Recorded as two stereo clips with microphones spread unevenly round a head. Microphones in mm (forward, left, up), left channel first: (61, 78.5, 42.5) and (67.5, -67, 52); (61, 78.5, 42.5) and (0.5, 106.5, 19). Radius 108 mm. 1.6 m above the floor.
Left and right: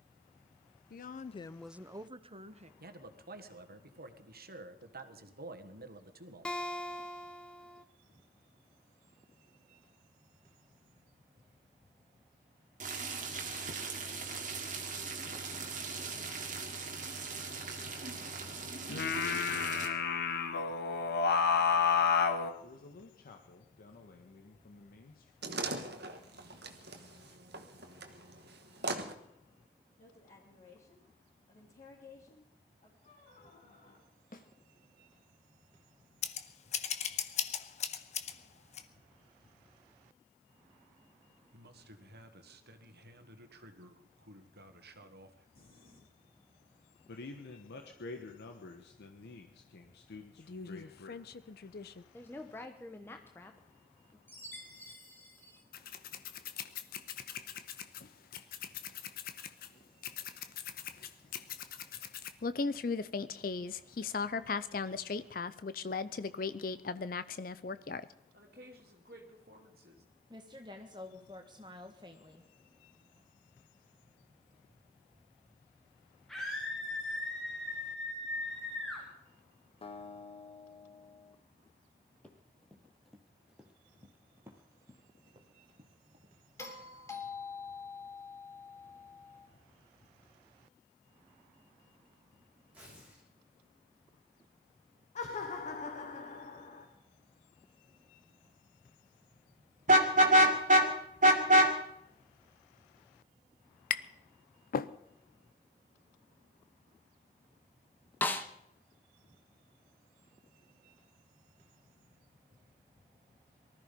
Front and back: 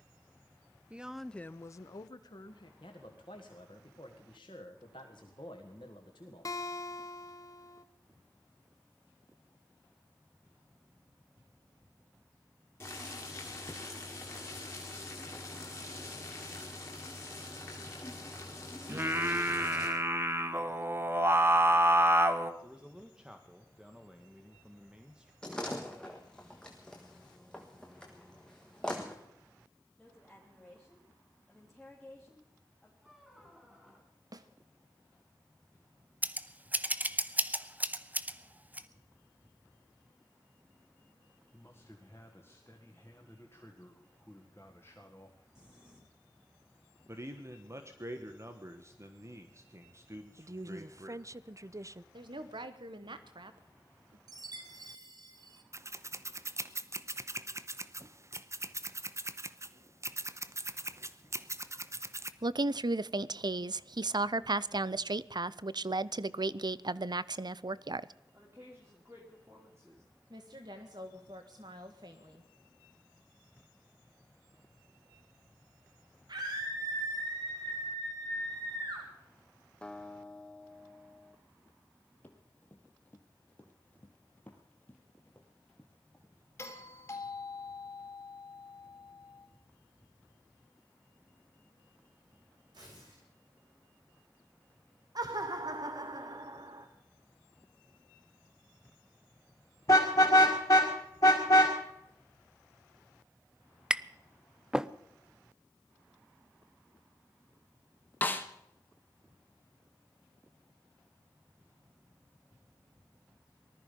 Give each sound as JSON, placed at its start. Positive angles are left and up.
{"t": 0.9, "sound": "a woman speaking", "azimuth_deg": 75, "distance_m": 0.8}
{"t": 2.8, "sound": "a man speaking", "azimuth_deg": -75, "distance_m": 1.6}
{"t": 6.5, "sound": "a guitar", "azimuth_deg": 10, "distance_m": 1.3}
{"t": 12.8, "sound": "boiling", "azimuth_deg": -70, "distance_m": 1.8}
{"t": 18.9, "sound": "singing", "azimuth_deg": 95, "distance_m": 1.6}
{"t": 22.6, "sound": "a man speaking", "azimuth_deg": 70, "distance_m": 1.6}
{"t": 25.4, "sound": "a door slam", "azimuth_deg": -105, "distance_m": 1.2}
{"t": 30.0, "sound": "a woman speaking", "azimuth_deg": 55, "distance_m": 3.5}
{"t": 33.0, "sound": "a squeak", "azimuth_deg": 65, "distance_m": 4.0}
{"t": 34.3, "sound": "a snare drum", "azimuth_deg": 130, "distance_m": 1.1}
{"t": 36.2, "sound": "scissors", "azimuth_deg": 75, "distance_m": 0.9}
{"t": 41.5, "sound": "a man speaking", "azimuth_deg": -100, "distance_m": 1.7}
{"t": 45.5, "sound": "crumpling", "azimuth_deg": 75, "distance_m": 6.5}
{"t": 47.1, "sound": "a man speaking", "azimuth_deg": 105, "distance_m": 1.4}
{"t": 50.4, "sound": "a woman speaking", "azimuth_deg": 105, "distance_m": 0.7}
{"t": 52.1, "sound": "a woman speaking", "azimuth_deg": 175, "distance_m": 1.0}
{"t": 54.3, "sound": "a chime", "azimuth_deg": 170, "distance_m": 1.0}
{"t": 55.7, "sound": "scissors", "azimuth_deg": 100, "distance_m": 0.9}
{"t": 62.4, "sound": "a woman speaking", "azimuth_deg": 135, "distance_m": 0.6}
{"t": 68.3, "sound": "a woman speaking", "azimuth_deg": -130, "distance_m": 2.5}
{"t": 70.3, "sound": "a woman speaking", "azimuth_deg": -155, "distance_m": 1.5}
{"t": 76.3, "sound": "a scream", "azimuth_deg": 180, "distance_m": 1.6}
{"t": 79.8, "sound": "a guitar", "azimuth_deg": 40, "distance_m": 1.3}
{"t": 82.2, "sound": "running footsteps", "azimuth_deg": 10, "distance_m": 2.5}
{"t": 86.6, "sound": "a doorbell", "azimuth_deg": 25, "distance_m": 4.0}
{"t": 92.7, "sound": "tearing paper", "azimuth_deg": -170, "distance_m": 7.0}
{"t": 95.2, "sound": "laughter", "azimuth_deg": 145, "distance_m": 1.2}
{"t": 99.9, "sound": "a car horn", "azimuth_deg": -65, "distance_m": 2.0}
{"t": 103.9, "sound": "tapping", "azimuth_deg": 70, "distance_m": 0.7}
{"t": 108.2, "sound": "a snare drum", "azimuth_deg": 15, "distance_m": 1.2}